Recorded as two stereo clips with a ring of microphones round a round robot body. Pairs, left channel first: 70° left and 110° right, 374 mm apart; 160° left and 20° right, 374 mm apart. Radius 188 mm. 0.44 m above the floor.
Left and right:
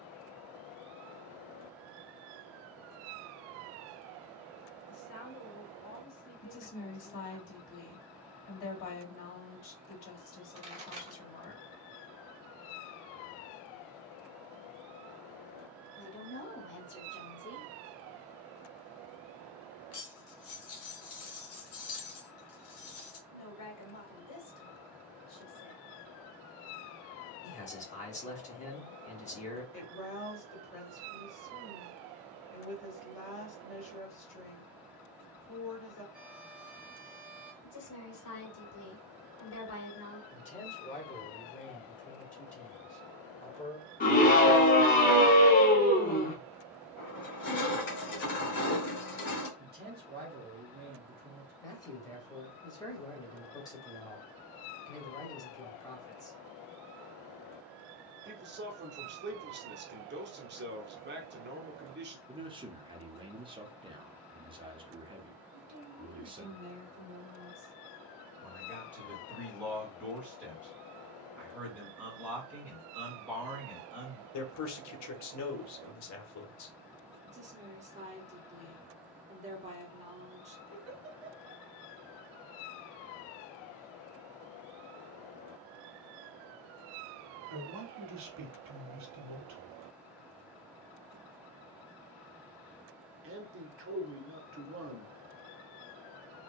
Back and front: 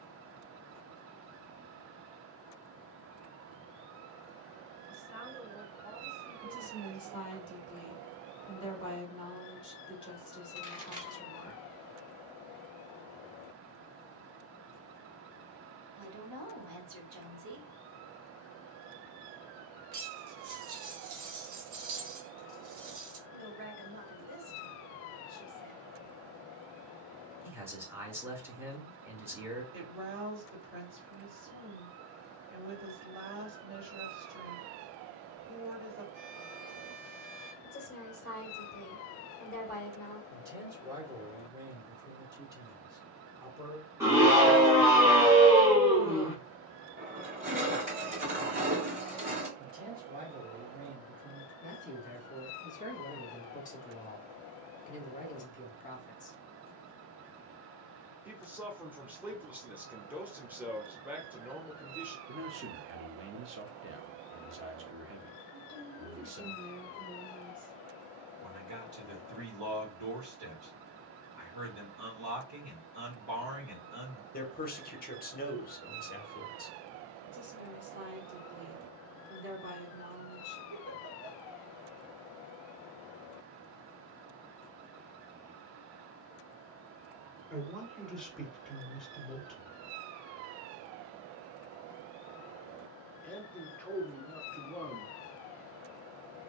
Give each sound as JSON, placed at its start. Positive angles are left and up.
{"t": 4.9, "sound": "a woman speaking", "azimuth_deg": 85, "distance_m": 2.5}
{"t": 6.4, "sound": "a woman speaking", "azimuth_deg": 80, "distance_m": 2.5}
{"t": 10.6, "sound": "a pop", "azimuth_deg": -65, "distance_m": 1.5}
{"t": 16.0, "sound": "a woman speaking", "azimuth_deg": 10, "distance_m": 1.6}
{"t": 19.9, "sound": "cutlery clinking", "azimuth_deg": 20, "distance_m": 1.1}
{"t": 23.3, "sound": "a woman speaking", "azimuth_deg": 40, "distance_m": 2.5}
{"t": 27.4, "sound": "a man speaking", "azimuth_deg": 50, "distance_m": 1.2}
{"t": 29.7, "sound": "a woman speaking", "azimuth_deg": 15, "distance_m": 2.0}
{"t": 36.1, "sound": "a violin", "azimuth_deg": -25, "distance_m": 1.2}
{"t": 37.6, "sound": "a woman speaking", "azimuth_deg": 95, "distance_m": 2.5}
{"t": 40.3, "sound": "a man speaking", "azimuth_deg": 50, "distance_m": 1.5}
{"t": 44.0, "sound": "a scream", "azimuth_deg": 50, "distance_m": 0.8}
{"t": 47.0, "sound": "crushing", "azimuth_deg": 35, "distance_m": 2.0}
{"t": 49.6, "sound": "a man speaking", "azimuth_deg": -70, "distance_m": 1.3}
{"t": 51.6, "sound": "a man speaking", "azimuth_deg": 130, "distance_m": 1.1}
{"t": 58.2, "sound": "a man speaking", "azimuth_deg": -105, "distance_m": 0.8}
{"t": 62.3, "sound": "a man speaking", "azimuth_deg": -45, "distance_m": 0.9}
{"t": 65.5, "sound": "a woman speaking", "azimuth_deg": -95, "distance_m": 1.3}
{"t": 68.4, "sound": "a man speaking", "azimuth_deg": -25, "distance_m": 1.7}
{"t": 74.3, "sound": "a man speaking", "azimuth_deg": 95, "distance_m": 1.1}
{"t": 77.2, "sound": "a woman speaking", "azimuth_deg": -55, "distance_m": 1.4}
{"t": 80.7, "sound": "a giggle", "azimuth_deg": -65, "distance_m": 1.2}
{"t": 87.5, "sound": "a man speaking", "azimuth_deg": -115, "distance_m": 1.9}
{"t": 93.2, "sound": "a man speaking", "azimuth_deg": -120, "distance_m": 0.9}